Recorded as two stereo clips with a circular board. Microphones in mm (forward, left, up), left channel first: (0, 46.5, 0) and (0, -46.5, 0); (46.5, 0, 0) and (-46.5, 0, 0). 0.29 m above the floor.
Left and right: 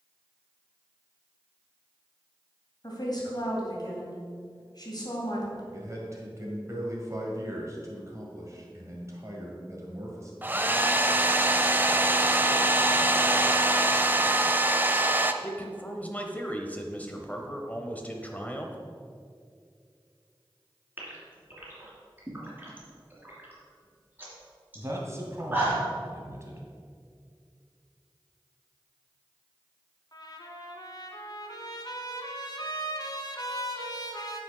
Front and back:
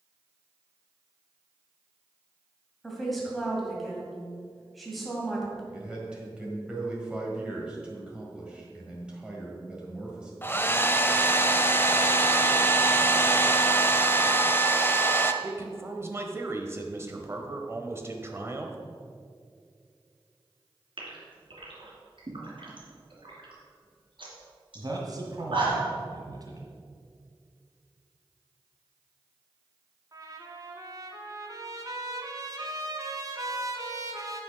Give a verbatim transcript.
Her face clouded again. She saw my p- It had taken barely five years to accomplish an entire metamorphosis. It confirms my theory, said Mister Parker, almost in triumph. That's a problem, he admitted.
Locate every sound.
2.8 s a woman speaking: 90° left, 2 m
5.7 s a man speaking: 110° right, 1.7 m
10.4 s a hair dryer: 40° right, 0.5 m
15.4 s a man speaking: 145° left, 1.0 m
21.0 s a gasp: 160° right, 2.5 m
24.8 s a man speaking: 145° right, 1.7 m
30.1 s a trumpet: 130° left, 1.1 m